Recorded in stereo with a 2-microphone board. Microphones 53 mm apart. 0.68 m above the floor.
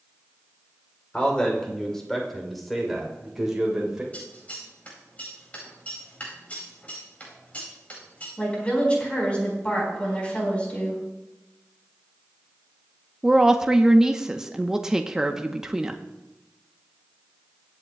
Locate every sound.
1.1 s a man speaking: 20° left (ahead or behind), 2.5 m; by 4.0 s 10° right (ahead or behind), 3 m
4.1 s scissors: 30° left (ahead or behind), 4 m
8.4 s a woman speaking: 25° left (ahead or behind), 4 m
13.2 s a woman speaking: 10° right (ahead or behind), 0.7 m